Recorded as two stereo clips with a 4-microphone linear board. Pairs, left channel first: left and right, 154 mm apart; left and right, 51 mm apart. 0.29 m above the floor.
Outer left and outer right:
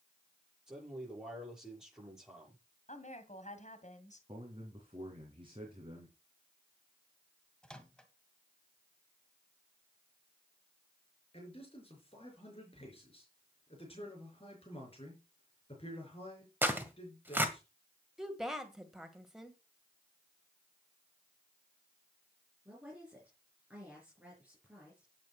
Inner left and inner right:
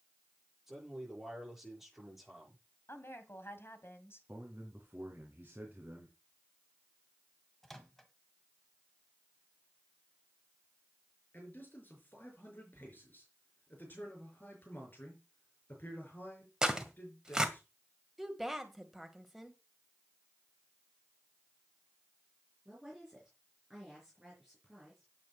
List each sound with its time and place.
0.7 s a man speaking: 5° right (ahead or behind), 8.5 m
2.9 s a woman speaking: 50° left (ahead or behind), 2 m
4.3 s a man speaking: 35° right (ahead or behind), 3 m
7.6 s a microwave: 5° left (ahead or behind), 1.7 m
11.3 s a man speaking: 40° left (ahead or behind), 5.5 m
16.6 s tearing paper: 15° right (ahead or behind), 1.8 m
18.2 s a woman speaking: 5° right (ahead or behind), 1.8 m
22.6 s a woman speaking: 10° right (ahead or behind), 5 m